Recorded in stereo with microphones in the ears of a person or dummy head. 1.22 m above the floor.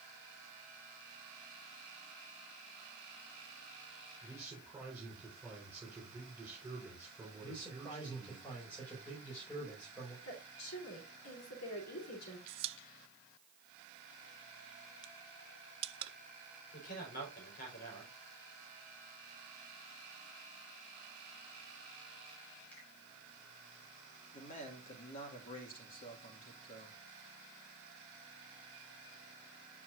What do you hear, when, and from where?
4.2 s a man speaking: 10° right (ahead or behind), 5.5 m
7.4 s a man speaking: 20° left (ahead or behind), 5.5 m
10.2 s a woman speaking: 80° left, 4 m
12.5 s a pop: 30° right (ahead or behind), 0.6 m
16.7 s a man speaking: 55° left (ahead or behind), 5 m
22.7 s a finger snap: 10° left (ahead or behind), 6.5 m
24.3 s a man speaking: 45° left (ahead or behind), 2.5 m